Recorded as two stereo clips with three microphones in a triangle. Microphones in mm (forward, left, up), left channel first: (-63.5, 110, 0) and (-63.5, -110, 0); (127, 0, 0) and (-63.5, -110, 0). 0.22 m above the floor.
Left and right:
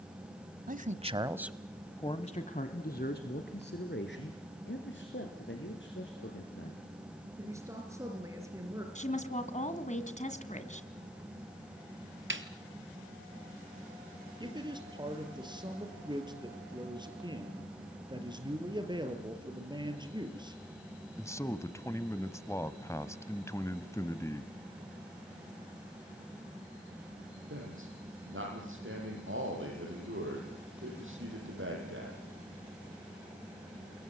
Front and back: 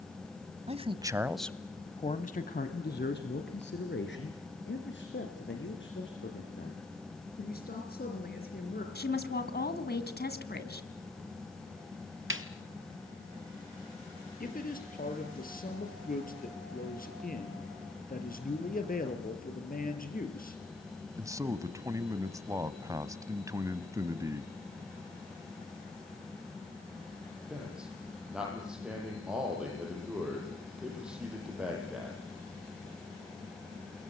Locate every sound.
0.7 s a man speaking: 105° right, 1.2 m; by 6.8 s 60° left, 5 m
7.4 s a woman speaking: 15° right, 4 m
8.9 s a woman speaking: 45° left, 2 m
12.3 s a snare drum: 120° right, 1.7 m
14.4 s a man speaking: 20° right, 4 m
21.2 s a man speaking: 155° left, 1.1 m
27.5 s a man speaking: 65° right, 9 m